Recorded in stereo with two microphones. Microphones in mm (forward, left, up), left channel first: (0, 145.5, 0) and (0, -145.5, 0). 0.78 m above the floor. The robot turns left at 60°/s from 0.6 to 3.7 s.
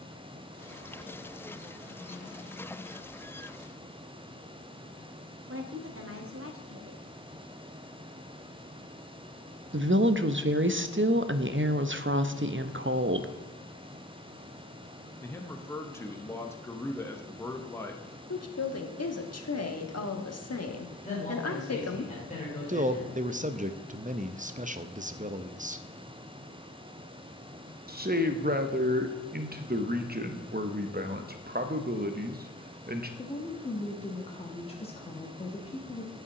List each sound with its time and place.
5.5 s a woman speaking: 50° right (ahead or behind), 1.2 m
9.7 s a woman speaking: 40° right (ahead or behind), 0.5 m
15.2 s a man speaking: 10° left (ahead or behind), 0.9 m
18.3 s a woman speaking: 60° left (ahead or behind), 1.1 m
21.0 s a man speaking: 25° left (ahead or behind), 3.5 m
22.7 s a man speaking: 25° right (ahead or behind), 0.5 m
27.9 s a man speaking: 30° right (ahead or behind), 0.6 m
33.2 s a woman speaking: 20° left (ahead or behind), 0.9 m